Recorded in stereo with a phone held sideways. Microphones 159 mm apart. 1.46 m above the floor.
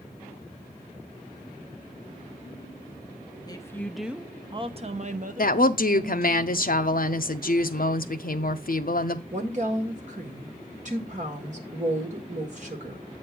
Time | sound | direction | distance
3.5 | a woman speaking | 25° left (ahead or behind) | 0.7 m
5.4 | a woman speaking | 65° left (ahead or behind) | 0.6 m
9.3 | a woman speaking | 50° right (ahead or behind) | 1.9 m